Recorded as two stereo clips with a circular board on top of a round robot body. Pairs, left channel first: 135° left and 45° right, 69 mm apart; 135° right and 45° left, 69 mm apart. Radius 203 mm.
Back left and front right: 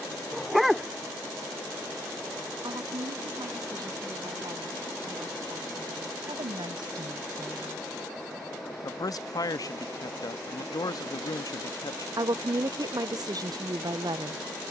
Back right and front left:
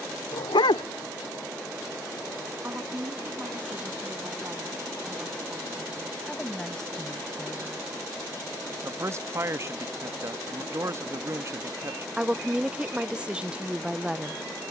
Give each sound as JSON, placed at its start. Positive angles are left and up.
{"t": 0.3, "sound": "a dog barking", "azimuth_deg": -135}
{"t": 2.6, "sound": "a woman speaking", "azimuth_deg": -20}
{"t": 6.3, "sound": "a woman speaking", "azimuth_deg": -50}
{"t": 8.8, "sound": "a man speaking", "azimuth_deg": 100}
{"t": 12.2, "sound": "a woman speaking", "azimuth_deg": -30}